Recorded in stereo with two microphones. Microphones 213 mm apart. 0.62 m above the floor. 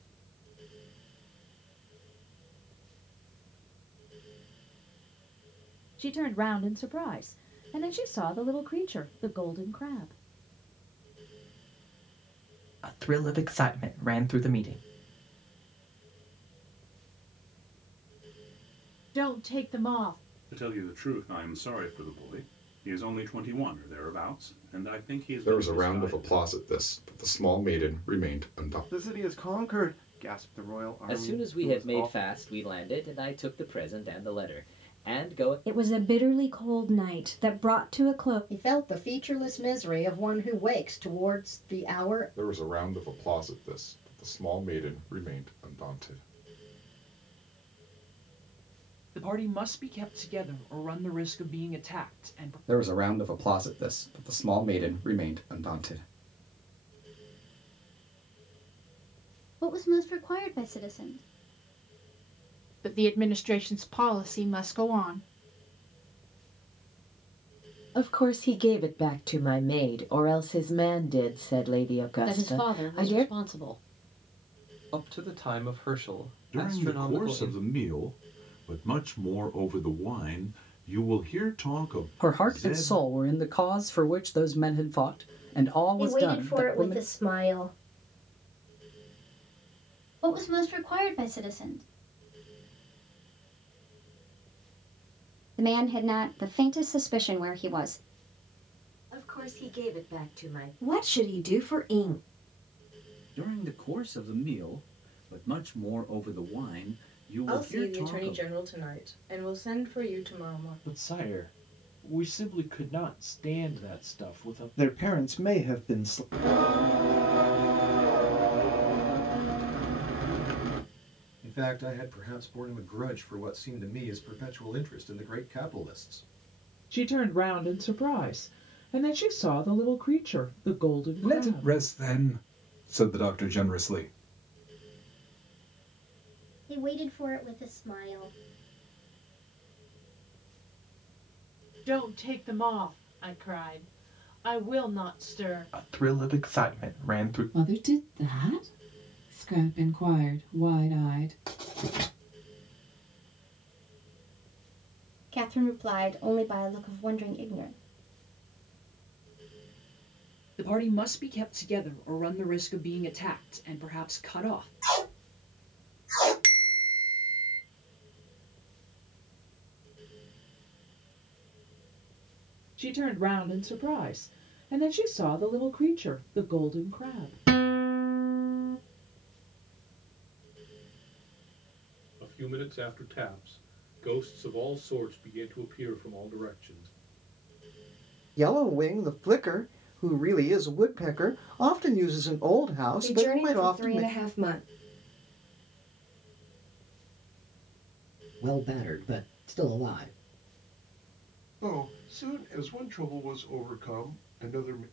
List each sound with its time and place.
6.0 s a woman speaking: 10° left (ahead or behind), 0.6 m
12.8 s a man speaking: centre (ahead or behind), 1.0 m
19.1 s a woman speaking: 15° left (ahead or behind), 0.9 m
20.5 s a man speaking: 55° right (ahead or behind), 0.9 m
25.4 s a man speaking: 40° left (ahead or behind), 1.2 m
28.9 s a man speaking: 5° left (ahead or behind), 0.6 m
31.1 s a man speaking: 25° left (ahead or behind), 0.6 m
35.7 s a woman speaking: 20° right (ahead or behind), 0.6 m
38.5 s a woman speaking: 30° left (ahead or behind), 1.2 m
42.4 s a man speaking: centre (ahead or behind), 1.1 m
49.1 s a woman speaking: 5° right (ahead or behind), 0.9 m
52.7 s a man speaking: 25° right (ahead or behind), 0.7 m
59.6 s a woman speaking: 15° left (ahead or behind), 0.6 m
62.8 s a woman speaking: 5° left (ahead or behind), 0.7 m
68.0 s a woman speaking: 20° left (ahead or behind), 0.6 m
72.2 s a woman speaking: 25° left (ahead or behind), 0.7 m
74.9 s a man speaking: 25° right (ahead or behind), 0.8 m
76.5 s a man speaking: 5° left (ahead or behind), 1.0 m
82.2 s a man speaking: 15° left (ahead or behind), 0.6 m
86.0 s a woman speaking: centre (ahead or behind), 1.3 m
90.2 s a woman speaking: 20° right (ahead or behind), 1.8 m
95.6 s a woman speaking: 20° right (ahead or behind), 0.6 m
99.1 s a woman speaking: 25° right (ahead or behind), 1.7 m
100.8 s a woman speaking: 5° left (ahead or behind), 1.4 m
103.4 s a man speaking: 50° right (ahead or behind), 1.8 m
107.5 s a woman speaking: 25° right (ahead or behind), 1.6 m
110.8 s a man speaking: 35° left (ahead or behind), 0.9 m
114.8 s a man speaking: 30° left (ahead or behind), 0.7 m
116.3 s singing: 80° right, 0.7 m
121.4 s a man speaking: 20° right (ahead or behind), 1.8 m
126.9 s a woman speaking: 15° left (ahead or behind), 0.9 m
131.2 s a man speaking: 10° left (ahead or behind), 0.8 m
136.7 s a woman speaking: 30° left (ahead or behind), 1.5 m
141.9 s a woman speaking: 10° right (ahead or behind), 1.5 m
145.7 s a man speaking: 5° right (ahead or behind), 1.0 m
147.5 s a woman speaking: 40° right (ahead or behind), 1.6 m
151.5 s writing: 25° left (ahead or behind), 1.0 m
155.3 s a woman speaking: 30° right (ahead or behind), 0.8 m
160.6 s a woman speaking: 45° left (ahead or behind), 0.8 m
164.8 s tape being pulled: 15° left (ahead or behind), 1.3 m
166.4 s a bell: 75° right (ahead or behind), 0.7 m
172.8 s a woman speaking: 40° right (ahead or behind), 0.8 m
177.5 s a guitar: 85° right, 0.6 m
182.2 s a man speaking: 45° right (ahead or behind), 1.4 m
188.4 s a man speaking: 15° right (ahead or behind), 0.7 m
193.0 s a woman speaking: 40° right (ahead or behind), 1.3 m
198.4 s a man speaking: 55° right (ahead or behind), 1.7 m
201.6 s a man speaking: 50° right (ahead or behind), 1.4 m